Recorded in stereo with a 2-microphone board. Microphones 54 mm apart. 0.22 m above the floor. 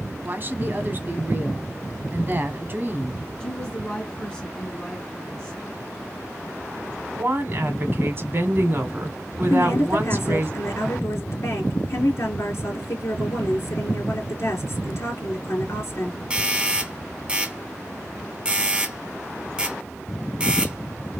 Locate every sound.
0.2 s a woman speaking: 40° right (ahead or behind), 1.3 m
3.4 s a woman speaking: 15° left (ahead or behind), 3 m
7.2 s a woman speaking: 40° right (ahead or behind), 1.5 m
9.5 s a woman speaking: 55° left (ahead or behind), 3 m
16.3 s a doorbell: 15° right (ahead or behind), 2 m